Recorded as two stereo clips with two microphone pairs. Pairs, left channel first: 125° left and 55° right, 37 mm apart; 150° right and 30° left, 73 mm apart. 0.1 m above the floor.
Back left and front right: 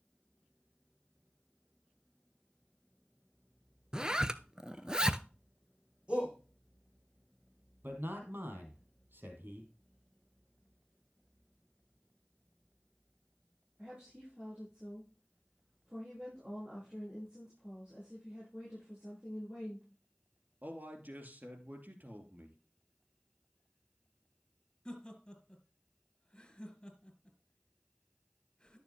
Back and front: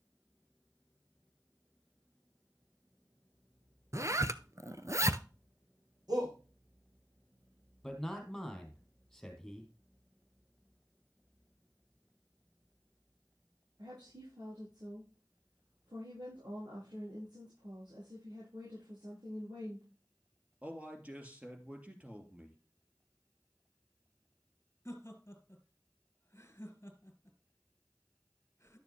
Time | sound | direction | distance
3.9 | a zipper | 10° left | 0.6 m
6.1 | a shout | 5° left | 7 m
7.8 | a man speaking | 65° right | 3 m
13.8 | a woman speaking | 15° left | 7 m
20.6 | a man speaking | 35° right | 2.5 m
24.9 | laughter | 175° left | 2 m